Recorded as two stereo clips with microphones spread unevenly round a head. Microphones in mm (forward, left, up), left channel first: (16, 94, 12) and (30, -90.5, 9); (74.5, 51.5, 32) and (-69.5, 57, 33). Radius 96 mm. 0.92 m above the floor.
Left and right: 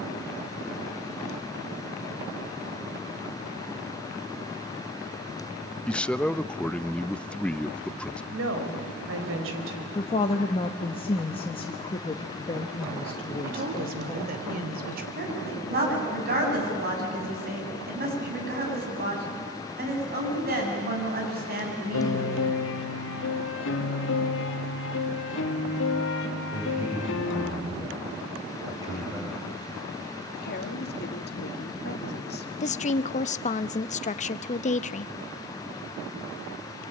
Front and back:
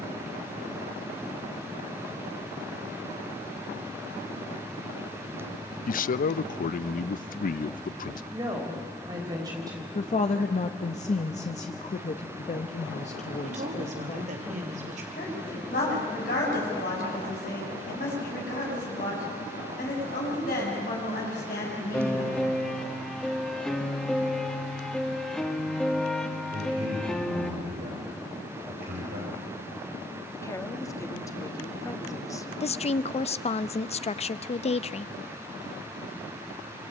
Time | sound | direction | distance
5.9 | a man speaking | 10° left | 0.6 m
8.3 | a woman speaking | 110° right | 3.5 m
9.9 | a woman speaking | 35° left | 1.2 m
13.4 | a woman speaking | 130° right | 2.5 m
15.2 | a woman speaking | 45° right | 8 m
21.9 | a piano | 85° left | 1.9 m
26.5 | a man speaking | 160° right | 5 m
30.4 | a woman speaking | 65° left | 2.5 m
32.6 | a woman speaking | 45° left | 0.8 m